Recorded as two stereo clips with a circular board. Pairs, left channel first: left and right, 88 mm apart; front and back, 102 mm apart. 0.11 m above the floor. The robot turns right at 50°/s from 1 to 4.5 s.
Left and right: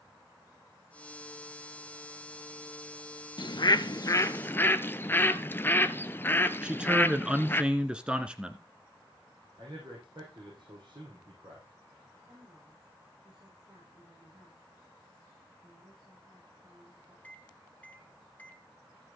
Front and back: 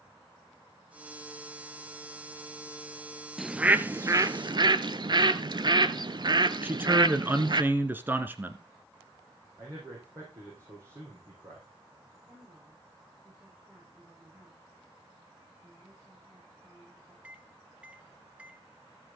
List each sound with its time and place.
3.4 s a bird: 95° left, 0.5 m; by 7.6 s 150° left, 0.5 m
6.6 s a man speaking: 150° right, 1.1 m
9.6 s a man speaking: 120° right, 4.5 m
12.3 s a woman speaking: 105° right, 6.5 m
17.2 s a microwave: 125° left, 1.0 m